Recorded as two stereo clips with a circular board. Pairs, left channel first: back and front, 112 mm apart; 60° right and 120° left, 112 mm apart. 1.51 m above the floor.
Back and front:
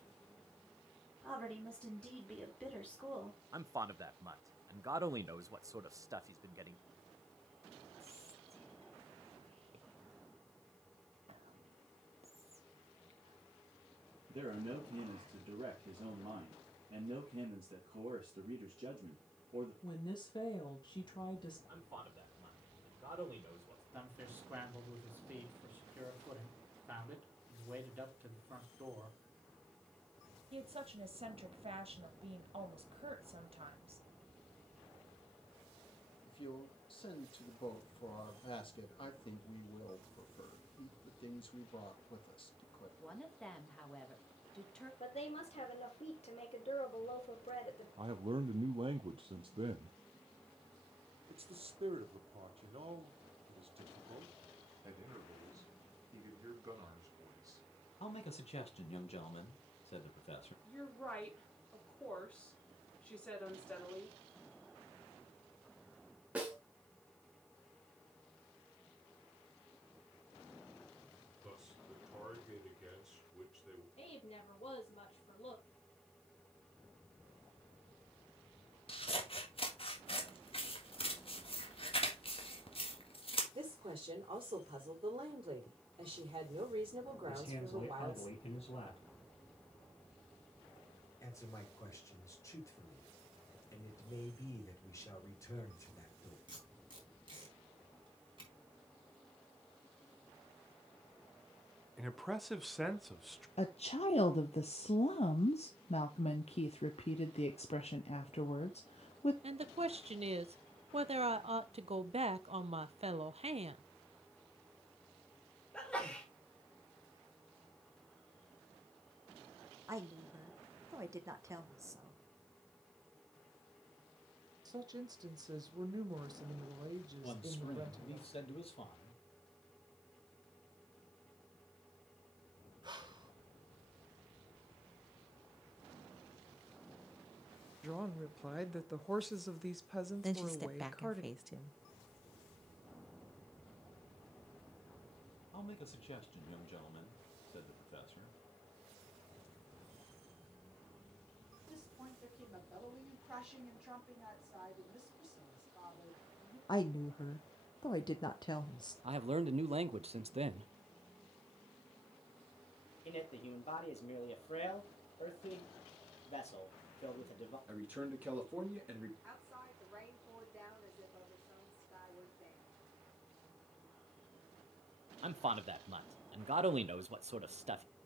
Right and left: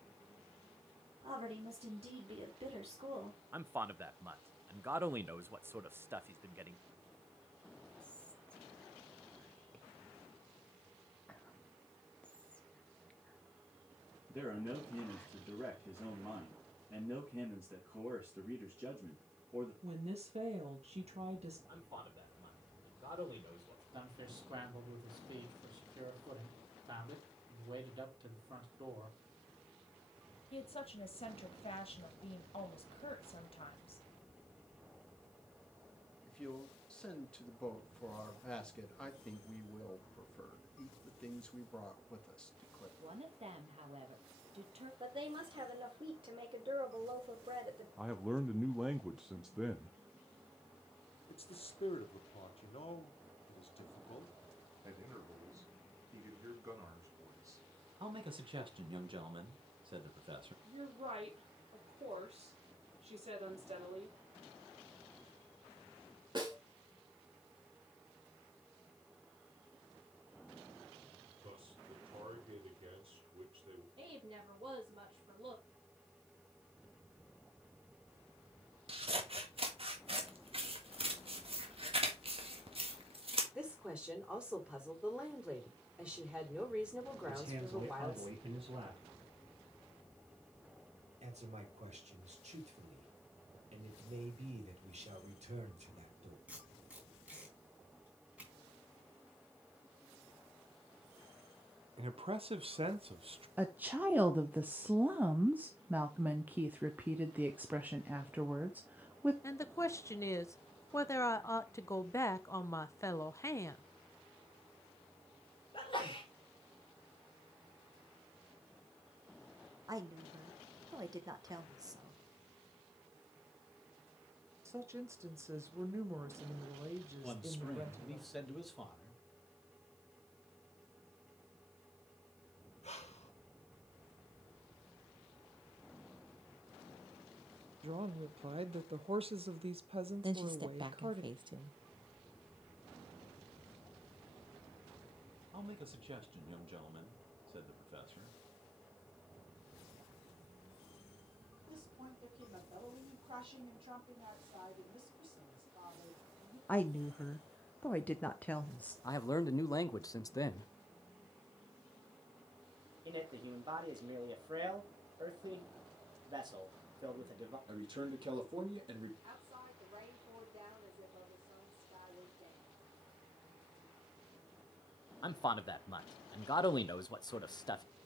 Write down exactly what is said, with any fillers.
Poverty must indeed be a bitter school. I'm fond of that mutt, and God only knows what sort of stuff he's been getting. There are no canons to direct his own mind, and no canons that coerce the reader's judgment, or the... When this failed, she tried to... I'm fond of that mutt. God only knows what... Dunfish scrambled with his feet for secure footing, found it, and waded up to the front door. He had such an eccentric fashion of being almost curt sometimes. If you'll send to the boat for our basket, I think we will prefer to eat the things we brought with us to Cliff. One of them, however, determined. But they must have enough wheat to make a durable loaf of bread at the... I have learned a new language since then. It's the spirit of the plot, you know. It was difficult. At intervals, he could hear Gunnar's voice. I'll make a suggestion, young gentleman, said the professor. You're right, of course, she said unsteadily. Thus, the target against which they were... Abe never was much for look. This question also puzzled the landlady, as she had no reasonable grounds for her wild... His hands lay idly in his lap. Answer my questions truthfully, and it may be that we shall return to that door. An oppressive sense of strength. A child of the slums, Malcolm and Keith repeated the expression afterwards. With and the question is whether I ought to go back on my fellow hand. I knew her, though I did not tell her so. Such instances were numerous in the Middle Ages. One in spring, Keith said to his father, John replied that the horses of these peasants then were away carting. Then she stepped back and faced him. I'll make a suggestion, young gentleman, said the professor. At this point there came a bellowing, crashing, and chomping outside, and Miss Christina's father... I knew her, though I did not tell him. I have learned a new language since then. In it, the human body is merely a frail, earthly vessel filled with a divine... I returned to California and... Re Outside, the rain poured down as if over some skyward day. I'm fond of that mutt, and God only knows what sort of stuff...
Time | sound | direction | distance
1.2 | a woman speaking | 100° left | 3.5 m
3.5 | a man speaking | 55° left | 0.5 m
8.0 | whispering | 20° left | 1.6 m
14.3 | a man speaking | 45° left | 3 m
19.8 | a woman speaking | 135° left | 1.7 m
21.7 | a man speaking | 70° left | 4 m
23.9 | a man speaking | 70° left | 4 m
30.5 | a woman speaking | 30° right | 1.7 m
36.2 | a man speaking | 145° right | 1.7 m
43.0 | a woman speaking | 95° left | 2 m
45.0 | a woman speaking | 160° left | 3 m
48.0 | a man speaking | 35° left | 0.7 m
51.3 | a man speaking | 30° right | 1.4 m
54.8 | a man speaking | 60° left | 2.5 m
58.0 | a man speaking | 160° left | 1.9 m
60.6 | a woman speaking | 100° left | 3.5 m
66.3 | a snare drum | 75° left | 3 m
71.4 | a man speaking | 90° left | 4.5 m
74.0 | a woman speaking | 160° left | 2.5 m
78.9 | scissors | 150° left | 1.7 m
83.5 | a woman speaking | 35° left | 4 m
87.3 | a man speaking | 155° left | 2.5 m
91.2 | a man speaking | 115° left | 3 m
96.5 | tape being pulled | 40° left | 3.5 m
102.0 | a man speaking | 90° left | 1.1 m
103.6 | a woman speaking | 165° right | 0.7 m
109.4 | a woman speaking | straight ahead | 0.7 m
115.7 | a sneeze | 100° right | 3.5 m
119.9 | a woman speaking | 65° left | 1.3 m
124.7 | a woman speaking | 55° left | 1.3 m
127.2 | a man speaking | 150° right | 2 m
132.8 | breathing | 50° right | 1.4 m
137.8 | a woman speaking | 90° left | 0.9 m
140.2 | a woman speaking | 85° left | 0.7 m
145.5 | a man speaking | 155° left | 1.9 m
151.7 | a woman speaking | 80° left | 4.5 m
156.7 | a woman speaking | 135° right | 0.6 m
159.0 | a man speaking | 5° right | 0.6 m
163.1 | a man speaking | 165° left | 1.9 m
167.7 | a man speaking | 75° left | 2.5 m
169.2 | a woman speaking | 85° left | 4 m
175.2 | a man speaking | 10° right | 0.7 m